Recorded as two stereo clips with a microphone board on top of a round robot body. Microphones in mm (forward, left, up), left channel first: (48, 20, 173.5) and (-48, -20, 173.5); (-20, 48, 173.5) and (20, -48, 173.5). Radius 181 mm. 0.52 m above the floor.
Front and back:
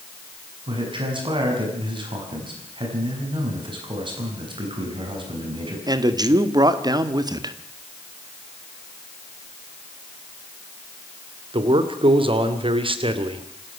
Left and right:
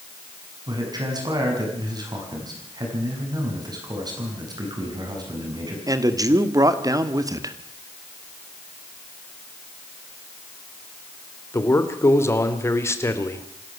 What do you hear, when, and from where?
0.7 s a man speaking: 115° right, 7 m
5.9 s a man speaking: 115° right, 1.9 m
11.5 s a man speaking: 175° left, 2.5 m